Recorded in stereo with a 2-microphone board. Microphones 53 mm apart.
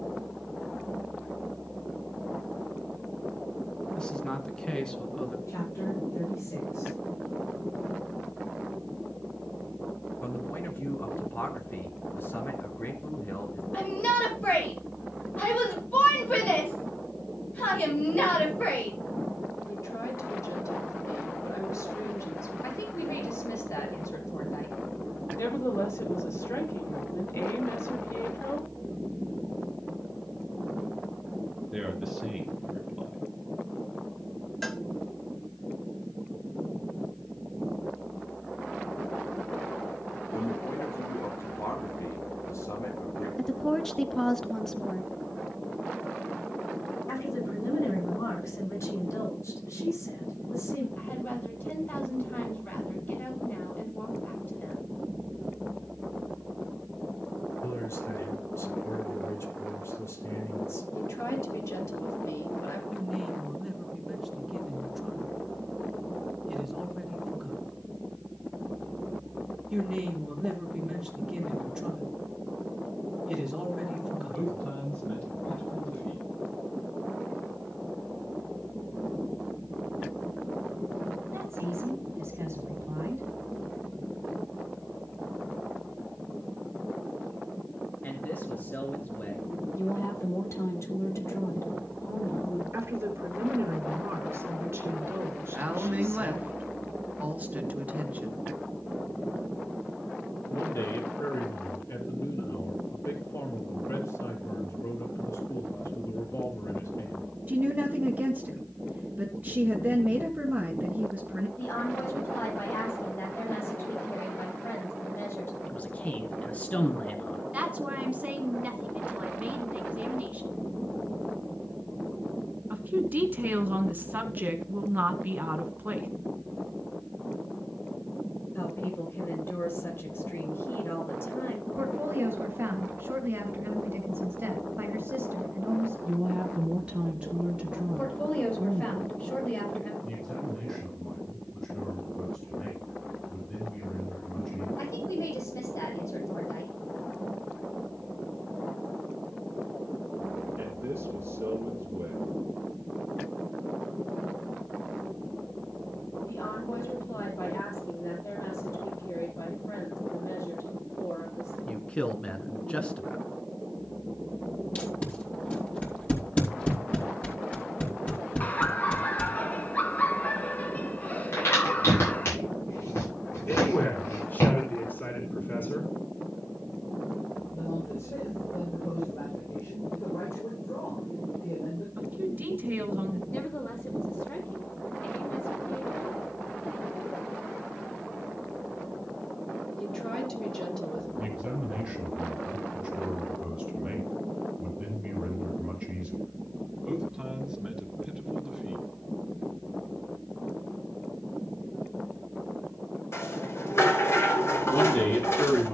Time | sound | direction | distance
4.0 | a man speaking | 15° left (ahead or behind) | 1.5 m
5.5 | a woman speaking | 60° left (ahead or behind) | 8 m
10.2 | a man speaking | 45° left (ahead or behind) | 2.5 m
13.7 | a shout | 30° left (ahead or behind) | 7 m
19.7 | a woman speaking | 75° left (ahead or behind) | 4.5 m
22.6 | a woman speaking | 75° left (ahead or behind) | 4.5 m
25.4 | a woman speaking | 65° left (ahead or behind) | 3.5 m
31.7 | a man speaking | 10° right (ahead or behind) | 3 m
34.6 | a cowbell | 5° left (ahead or behind) | 0.8 m
40.3 | a man speaking | 70° left (ahead or behind) | 4 m
43.4 | a woman speaking | 10° left (ahead or behind) | 1.2 m
47.1 | a woman speaking | 65° left (ahead or behind) | 9 m
51.0 | a woman speaking | 35° left (ahead or behind) | 5.5 m
57.6 | a man speaking | 55° left (ahead or behind) | 4 m
60.9 | a woman speaking | 65° left (ahead or behind) | 3 m
62.9 | a man speaking | 5° right (ahead or behind) | 1.9 m
69.7 | a man speaking | 15° right (ahead or behind) | 3.5 m
74.3 | a man speaking | 30° left (ahead or behind) | 6.5 m
81.3 | a woman speaking | 60° right (ahead or behind) | 4.5 m
88.0 | a man speaking | 35° left (ahead or behind) | 2 m
89.8 | a woman speaking | 65° left (ahead or behind) | 4 m
92.7 | a woman speaking | 55° right (ahead or behind) | 3 m
95.5 | a woman speaking | 30° right (ahead or behind) | 1.8 m
100.5 | a man speaking | 65° left (ahead or behind) | 2.5 m
107.5 | a woman speaking | 30° right (ahead or behind) | 1.5 m
111.6 | a woman speaking | 50° left (ahead or behind) | 7.5 m
115.7 | a man speaking | 30° left (ahead or behind) | 1.4 m
117.5 | a woman speaking | 30° right (ahead or behind) | 2 m
122.7 | a woman speaking | 35° right (ahead or behind) | 1.4 m
128.6 | a woman speaking | 45° left (ahead or behind) | 4 m
131.7 | a woman speaking | 50° right (ahead or behind) | 2 m
136.1 | a woman speaking | 25° right (ahead or behind) | 2 m
137.9 | a woman speaking | 25° left (ahead or behind) | 4.5 m
140.0 | a man speaking | 10° left (ahead or behind) | 6 m
144.8 | a woman speaking | 70° left (ahead or behind) | 6.5 m
150.6 | a man speaking | 50° right (ahead or behind) | 2.5 m
156.3 | a woman speaking | 70° left (ahead or behind) | 4 m
161.7 | a man speaking | 20° left (ahead or behind) | 1.2 m
164.8 | tape being pulled | 25° left (ahead or behind) | 3 m
168.4 | laughter | 30° left (ahead or behind) | 1.2 m
171.3 | a crack | 50° left (ahead or behind) | 9.5 m
173.5 | a man speaking | 40° left (ahead or behind) | 3.5 m
177.5 | a man speaking | 50° left (ahead or behind) | 6 m
182.0 | a woman speaking | 35° right (ahead or behind) | 2 m
183.3 | a woman speaking | 40° left (ahead or behind) | 3.5 m
189.8 | a woman speaking | 10° left (ahead or behind) | 5 m
191.2 | a man speaking | 20° right (ahead or behind) | 4 m
196.8 | a man speaking | 15° right (ahead or behind) | 2 m
203.1 | a rattle | 60° left (ahead or behind) | 3.5 m
204.7 | a man speaking | 35° left (ahead or behind) | 4.5 m